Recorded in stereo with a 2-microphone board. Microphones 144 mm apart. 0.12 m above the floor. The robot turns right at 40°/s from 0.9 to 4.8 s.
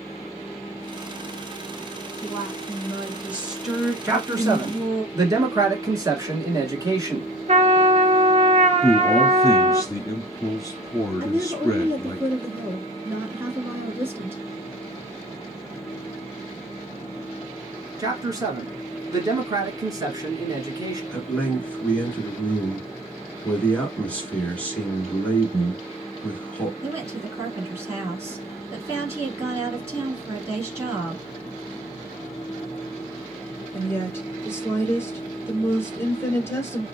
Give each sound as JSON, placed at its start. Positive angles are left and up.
{"t": 2.2, "sound": "a woman speaking", "side_deg": -20, "distance_m": 1.1}
{"t": 4.0, "sound": "a man speaking", "side_deg": -20, "distance_m": 1.1}
{"t": 7.5, "sound": "a trumpet", "side_deg": -50, "distance_m": 0.7}
{"t": 8.8, "sound": "a man speaking", "side_deg": 25, "distance_m": 1.2}
{"t": 11.2, "sound": "a woman speaking", "side_deg": -15, "distance_m": 1.2}
{"t": 18.0, "sound": "a man speaking", "side_deg": -25, "distance_m": 1.2}
{"t": 21.1, "sound": "a man speaking", "side_deg": 10, "distance_m": 1.2}
{"t": 26.8, "sound": "a woman speaking", "side_deg": -20, "distance_m": 1.1}
{"t": 33.7, "sound": "a woman speaking", "side_deg": 20, "distance_m": 1.3}